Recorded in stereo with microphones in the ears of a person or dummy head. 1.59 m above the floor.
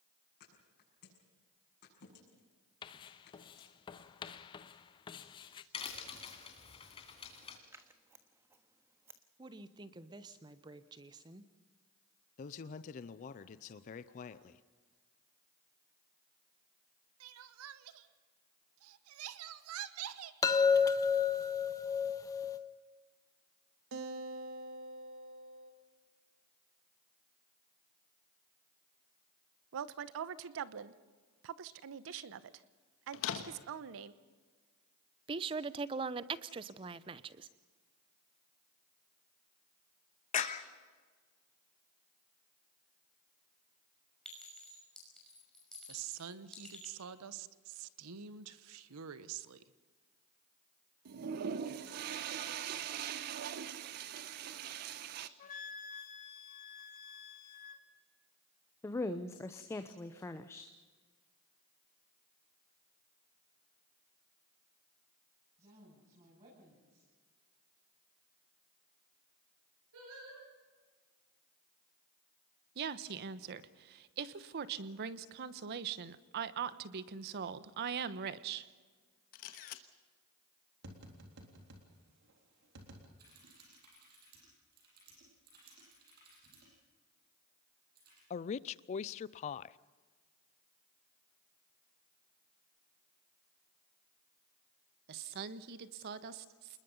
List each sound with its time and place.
0.4 s a thud: 60° left (ahead or behind), 7 m
2.8 s writing: 30° left (ahead or behind), 0.9 m
5.7 s a crack: 30° left (ahead or behind), 3 m
7.7 s scissors: 10° right (ahead or behind), 1.3 m
9.4 s a woman speaking: 25° right (ahead or behind), 1.0 m
12.4 s a man speaking: 45° left (ahead or behind), 0.7 m
17.2 s crying: 80° right, 1.2 m
20.4 s a chime: 20° left (ahead or behind), 1.0 m
23.9 s a guitar: 65° right (ahead or behind), 2.5 m
29.7 s a woman speaking: 65° right (ahead or behind), 1.0 m
33.1 s a door slam: 75° left (ahead or behind), 1.8 m
35.3 s a woman speaking: 25° right (ahead or behind), 0.8 m
40.3 s a clap: 35° left (ahead or behind), 1.4 m
44.2 s a clink: 5° left (ahead or behind), 6 m
45.9 s a woman speaking: 80° right, 1.2 m
51.0 s a toilet flushing: 50° right (ahead or behind), 0.9 m
55.4 s a flute: 45° left (ahead or behind), 1.7 m
58.8 s a woman speaking: 15° left (ahead or behind), 0.8 m
65.6 s a woman speaking: 30° right (ahead or behind), 8.5 m
69.9 s singing: 80° right, 10 m
72.8 s a woman speaking: 50° right (ahead or behind), 1.1 m
79.3 s a camera shutter: 45° left (ahead or behind), 1.3 m
80.8 s tapping: 60° right (ahead or behind), 3.5 m
83.2 s typing on a keyboard: 50° right (ahead or behind), 8.5 m
88.3 s a woman speaking: 40° left (ahead or behind), 0.5 m
95.1 s a woman speaking: 50° right (ahead or behind), 1.3 m